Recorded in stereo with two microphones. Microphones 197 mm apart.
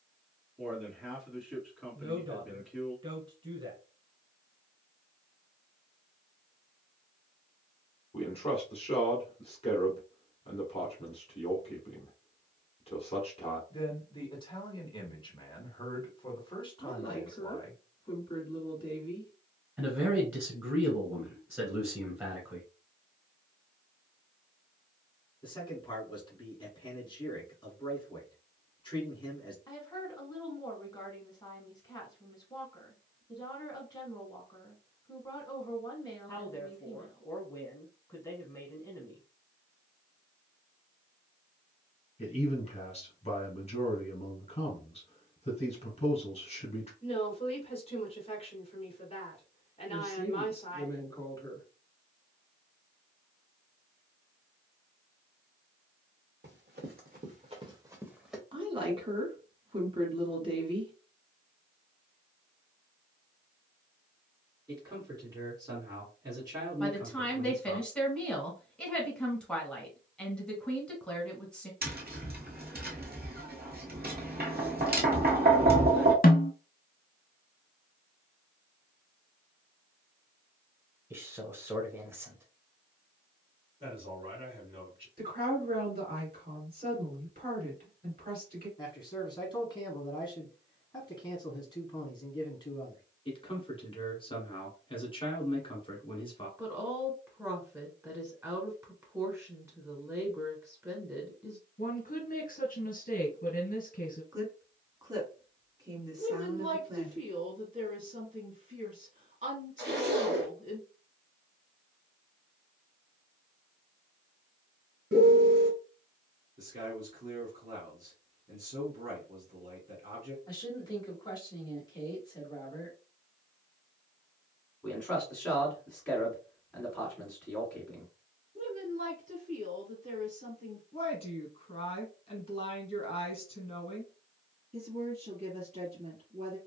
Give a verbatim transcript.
More than half of the ship's company no, had doctor, been killed. Don't do that. We entrust the shard, the scarab, and the parchments to your keeping, until such time. Then the Italian image man heard for the first time I like her, whimpered little Davy. And a very disagreeable woman, said Lucy emphatically. The second part was to be a panegyric of Braithwaite, treating him as... I have heard a little more regarding the Siamese cats from Miss Walker, the daughter of General Walker, who brought over one male How, and three therefore, females. Or when, could they have made an enemy? It even passed by a majority among the Commons that these proposals should be... No, Philippe has too much affection for me for that, and I, on my side... the man called her. I like her, whimpered little Davy. It comforted her, somehow, as a child. By the time they finished their meal, it had become twilight, and the Queen declared it would soon... He's so sort of innocent. That is all right, I have no objection. The crowd round the icon suddenly parted and pressed together. After service, I told Campbell that I should have to cancel his two ponies and give him two others. It comforted her, somehow, as a child may comfort when his father... But all profit that is out of proportion to the labor expended is... One could make such a mistake, but in this case of... Clip, clip, came the sound Women of like the to feel that there is something fierce, untamable in... The sky was clear of clouds, and so bright was the light that object... I shouldn't think of questioning it, Kate, said Robert. We entrust the shard, the scarab, and the parchments to your keeping. Women like to feel that there is something... Why do you cry, and blind your eyes to knowing? His word shall give us judgment, whether...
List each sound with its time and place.
0.6 s a man speaking: 5° right (ahead or behind), 1.4 m
1.9 s a woman speaking: 25° right (ahead or behind), 1.1 m
8.1 s a man speaking: 30° left (ahead or behind), 1.2 m
13.7 s a man speaking: 25° left (ahead or behind), 1.5 m
16.8 s a woman speaking: 25° left (ahead or behind), 1.9 m
19.8 s a man speaking: 10° right (ahead or behind), 1.2 m
25.4 s a man speaking: 25° left (ahead or behind), 1.5 m
29.7 s a woman speaking: 20° left (ahead or behind), 1.2 m
36.3 s a man speaking: 15° left (ahead or behind), 1.4 m
42.2 s a man speaking: 35° left (ahead or behind), 1.4 m
47.0 s a woman speaking: 30° left (ahead or behind), 1.4 m
49.9 s a woman speaking: 15° left (ahead or behind), 1.4 m
56.4 s running footsteps: 65° right (ahead or behind), 1.4 m; by 58.4 s centre (ahead or behind), 1.1 m
58.5 s a woman speaking: 25° right (ahead or behind), 1.1 m
64.7 s a man speaking: 20° right (ahead or behind), 1.7 m
66.8 s a woman speaking: 5° left (ahead or behind), 1.1 m
71.8 s tapping: 50° right (ahead or behind), 1.1 m
76.2 s a snare drum: 50° left (ahead or behind), 0.5 m
81.1 s a man speaking: 10° right (ahead or behind), 1.0 m
83.8 s a man speaking: 30° right (ahead or behind), 2.0 m
85.2 s a woman speaking: 50° right (ahead or behind), 2.5 m
88.8 s a man speaking: 25° left (ahead or behind), 1.3 m
93.2 s a man speaking: 25° left (ahead or behind), 1.4 m
96.6 s a woman speaking: 15° right (ahead or behind), 1.0 m
101.8 s a woman speaking: 45° left (ahead or behind), 1.4 m
104.3 s a woman speaking: 20° right (ahead or behind), 1.3 m
106.2 s a woman speaking: 40° right (ahead or behind), 2.0 m
109.8 s a zipper: 60° right (ahead or behind), 1.3 m
115.1 s a piano: 60° right (ahead or behind), 1.1 m
116.6 s a man speaking: 40° right (ahead or behind), 1.5 m
120.5 s a woman speaking: 20° left (ahead or behind), 1.7 m
124.8 s a man speaking: 5° left (ahead or behind), 1.6 m
128.6 s a woman speaking: 40° right (ahead or behind), 1.6 m
130.9 s a woman speaking: 30° left (ahead or behind), 1.5 m
134.7 s a woman speaking: 35° right (ahead or behind), 2 m